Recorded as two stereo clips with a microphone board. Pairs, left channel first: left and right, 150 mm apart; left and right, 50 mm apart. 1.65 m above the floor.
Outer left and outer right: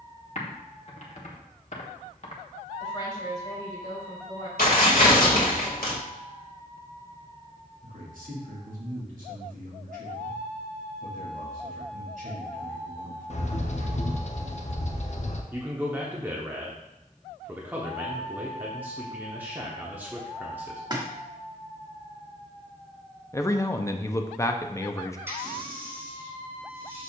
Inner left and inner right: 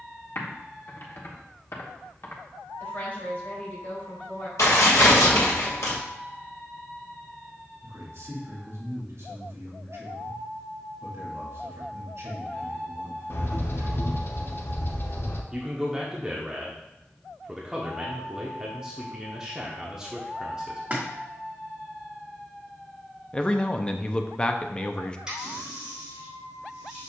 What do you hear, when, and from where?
0.3 s typing on a keyboard: 50° left (ahead or behind), 1.1 m
2.8 s a woman speaking: 30° left (ahead or behind), 3 m
4.6 s tearing paper: 80° left, 2 m
7.8 s a man speaking: 65° right (ahead or behind), 3 m
13.3 s a bird: 50° left (ahead or behind), 0.8 m
15.5 s a man speaking: 15° right (ahead or behind), 1.0 m
20.9 s a splash: 30° right (ahead or behind), 1.4 m
23.3 s a man speaking: 20° left (ahead or behind), 0.6 m
25.3 s a running tap: 15° right (ahead or behind), 2.5 m